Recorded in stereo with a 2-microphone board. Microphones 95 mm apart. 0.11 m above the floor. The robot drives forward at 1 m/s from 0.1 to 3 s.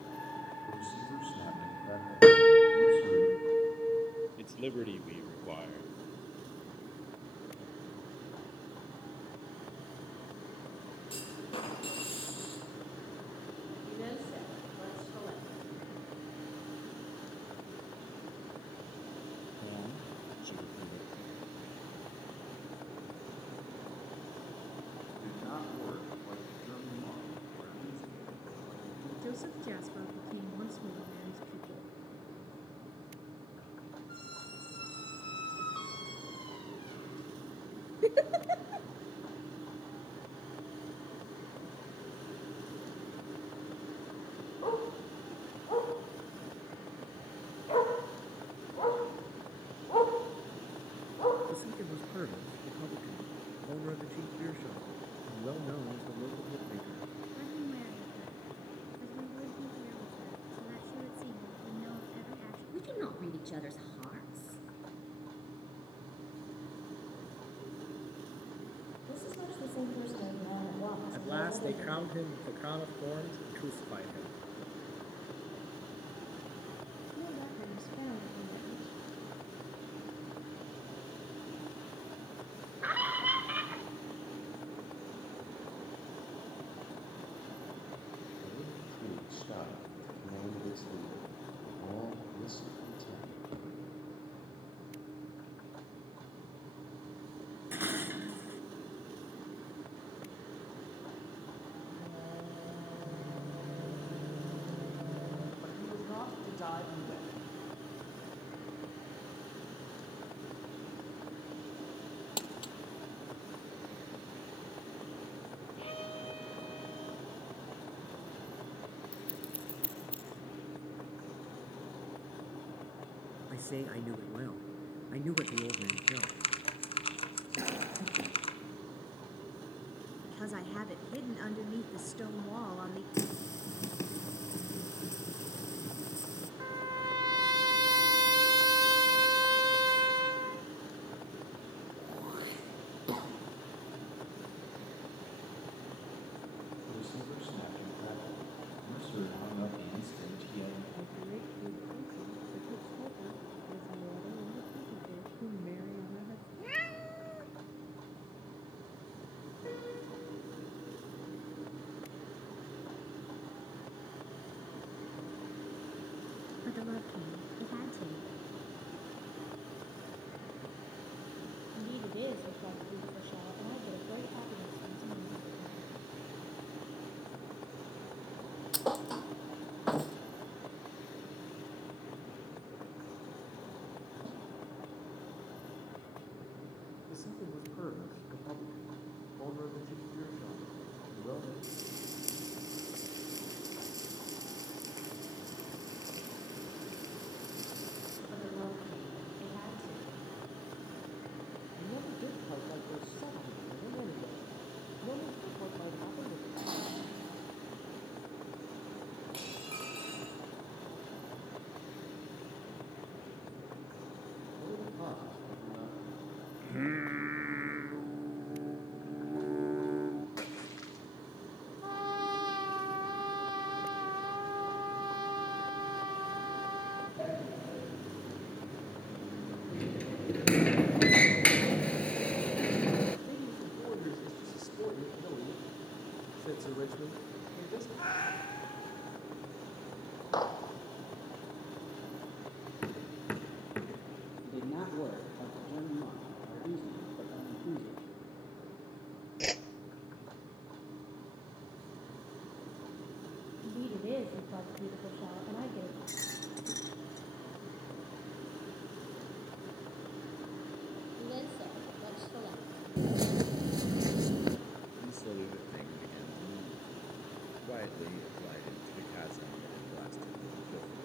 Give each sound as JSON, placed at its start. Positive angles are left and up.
{"t": 0.7, "sound": "a man speaking", "side_deg": 75, "distance_m": 9.5}
{"t": 2.2, "sound": "a piano", "side_deg": 15, "distance_m": 0.5}
{"t": 4.4, "sound": "a man speaking", "side_deg": 5, "distance_m": 1.9}
{"t": 11.1, "sound": "a clunk", "side_deg": 65, "distance_m": 7.5}
{"t": 13.9, "sound": "a woman speaking", "side_deg": 5, "distance_m": 9.0}
{"t": 19.5, "sound": "a man speaking", "side_deg": 50, "distance_m": 2.5}
{"t": 25.1, "sound": "a man speaking", "side_deg": 25, "distance_m": 7.5}
{"t": 29.2, "sound": "a woman speaking", "side_deg": -35, "distance_m": 1.9}
{"t": 34.1, "sound": "a squeak", "side_deg": 60, "distance_m": 5.0}
{"t": 38.0, "sound": "a giggle", "side_deg": -40, "distance_m": 0.5}
{"t": 44.6, "sound": "a dog barking", "side_deg": 85, "distance_m": 5.5}
{"t": 51.5, "sound": "a man speaking", "side_deg": -20, "distance_m": 1.5}
{"t": 57.4, "sound": "a woman speaking", "side_deg": -25, "distance_m": 1.3}
{"t": 62.7, "sound": "a woman speaking", "side_deg": 5, "distance_m": 2.0}
{"t": 69.1, "sound": "a woman speaking", "side_deg": 70, "distance_m": 8.5}
{"t": 71.1, "sound": "a man speaking", "side_deg": -25, "distance_m": 1.4}
{"t": 77.2, "sound": "a woman speaking", "side_deg": 50, "distance_m": 2.0}
{"t": 82.8, "sound": "a scream", "side_deg": -20, "distance_m": 1.6}
{"t": 88.4, "sound": "a man speaking", "side_deg": 60, "distance_m": 4.5}
{"t": 93.5, "sound": "a thud", "side_deg": -70, "distance_m": 7.5}
{"t": 97.7, "sound": "dishes clattering", "side_deg": -25, "distance_m": 1.0}
{"t": 101.9, "sound": "singing", "side_deg": -50, "distance_m": 2.5}
{"t": 105.6, "sound": "a man speaking", "side_deg": 30, "distance_m": 5.0}
{"t": 112.4, "sound": "crumpling", "side_deg": 65, "distance_m": 0.9}
{"t": 115.8, "sound": "a violin", "side_deg": 80, "distance_m": 3.5}
{"t": 119.1, "sound": "scissors", "side_deg": 80, "distance_m": 3.0}
{"t": 123.5, "sound": "a man speaking", "side_deg": -25, "distance_m": 1.2}
{"t": 125.4, "sound": "typing on a keyboard", "side_deg": 75, "distance_m": 0.9}
{"t": 127.6, "sound": "a cough", "side_deg": -30, "distance_m": 1.6}
{"t": 130.2, "sound": "a woman speaking", "side_deg": 0, "distance_m": 1.2}
{"t": 133.1, "sound": "a running tap", "side_deg": 30, "distance_m": 1.4}
{"t": 136.6, "sound": "a trumpet", "side_deg": -45, "distance_m": 2.5}
{"t": 142.0, "sound": "throat clearing", "side_deg": -50, "distance_m": 3.5}
{"t": 146.9, "sound": "a man speaking", "side_deg": 80, "distance_m": 8.0}
{"t": 150.9, "sound": "a woman speaking", "side_deg": -30, "distance_m": 1.7}
{"t": 156.6, "sound": "a cat meowing", "side_deg": 10, "distance_m": 0.9}
{"t": 159.7, "sound": "a piano", "side_deg": 30, "distance_m": 7.5}
{"t": 166.7, "sound": "a woman speaking", "side_deg": -25, "distance_m": 1.1}
{"t": 171.8, "sound": "a woman speaking", "side_deg": -50, "distance_m": 3.0}
{"t": 178.7, "sound": "a thud", "side_deg": 0, "distance_m": 0.6}
{"t": 184.2, "sound": "a snare drum", "side_deg": -70, "distance_m": 6.0}
{"t": 187.1, "sound": "a man speaking", "side_deg": 30, "distance_m": 5.0}
{"t": 191.6, "sound": "frying", "side_deg": -40, "distance_m": 2.5}
{"t": 198.3, "sound": "a woman speaking", "side_deg": -5, "distance_m": 9.0}
{"t": 201.8, "sound": "a man speaking", "side_deg": 55, "distance_m": 2.5}
{"t": 206.6, "sound": "dishes clattering", "side_deg": -65, "distance_m": 3.5}
{"t": 209.3, "sound": "dishes clattering", "side_deg": -80, "distance_m": 7.0}
{"t": 214.6, "sound": "a man speaking", "side_deg": -65, "distance_m": 4.0}
{"t": 216.6, "sound": "singing", "side_deg": -25, "distance_m": 0.9}
{"t": 220.4, "sound": "a splash", "side_deg": 40, "distance_m": 5.5}
{"t": 221.8, "sound": "a trumpet", "side_deg": -50, "distance_m": 1.6}
{"t": 227.2, "sound": "a sliding door", "side_deg": 15, "distance_m": 0.9}
{"t": 233.3, "sound": "a man speaking", "side_deg": 45, "distance_m": 6.5}
{"t": 238.0, "sound": "a cat meowing", "side_deg": 55, "distance_m": 2.0}
{"t": 240.3, "sound": "a gunshot", "side_deg": 45, "distance_m": 0.7}
{"t": 242.8, "sound": "hammering", "side_deg": 20, "distance_m": 3.0}
{"t": 244.4, "sound": "a man speaking", "side_deg": 55, "distance_m": 3.0}
{"t": 249.4, "sound": "a whoosh", "side_deg": -5, "distance_m": 0.7}
{"t": 253.6, "sound": "a woman speaking", "side_deg": -20, "distance_m": 3.0}
{"t": 256.1, "sound": "a rattle", "side_deg": 35, "distance_m": 0.8}
{"t": 261.2, "sound": "a woman speaking", "side_deg": -50, "distance_m": 5.0}
{"t": 263.0, "sound": "a bird", "side_deg": -45, "distance_m": 1.0}
{"t": 265.0, "sound": "a man speaking", "side_deg": 30, "distance_m": 1.6}